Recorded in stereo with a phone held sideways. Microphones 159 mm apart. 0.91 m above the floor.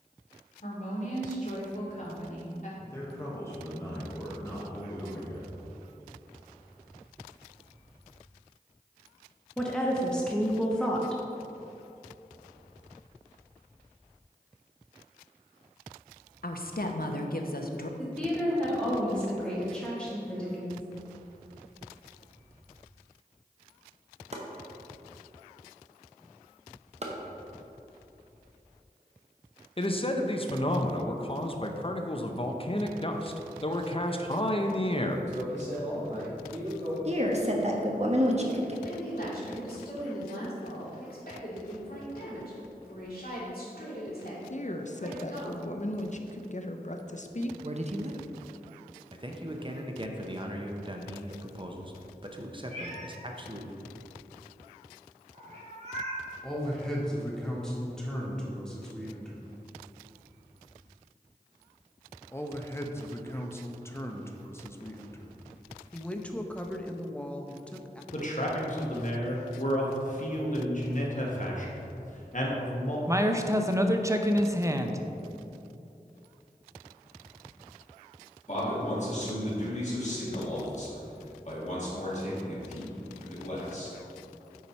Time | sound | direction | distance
0.6 | a woman speaking | 50° left (ahead or behind) | 2 m
2.8 | a man speaking | 15° left (ahead or behind) | 1.2 m
9.6 | a woman speaking | 5° left (ahead or behind) | 0.8 m
16.4 | a woman speaking | 70° left (ahead or behind) | 0.7 m
18.0 | a woman speaking | 5° left (ahead or behind) | 2 m
24.3 | chopping | 45° right (ahead or behind) | 0.9 m
29.8 | a man speaking | 35° left (ahead or behind) | 0.6 m
35.3 | a man speaking | 50° right (ahead or behind) | 2.5 m
37.0 | a woman speaking | 45° right (ahead or behind) | 1.0 m
38.9 | a woman speaking | 65° left (ahead or behind) | 2.5 m
44.5 | a woman speaking | 50° left (ahead or behind) | 0.6 m
47.6 | a man speaking | 45° right (ahead or behind) | 0.5 m
49.1 | a man speaking | 30° right (ahead or behind) | 0.7 m
52.7 | a cat meowing | 45° right (ahead or behind) | 2.5 m
56.4 | a man speaking | 5° left (ahead or behind) | 1.7 m
62.3 | a man speaking | 15° left (ahead or behind) | 0.6 m
65.9 | a woman speaking | 5° left (ahead or behind) | 0.6 m
68.1 | a man speaking | 55° left (ahead or behind) | 1.1 m
73.1 | a man speaking | 20° right (ahead or behind) | 0.5 m
78.5 | a man speaking | 45° left (ahead or behind) | 2 m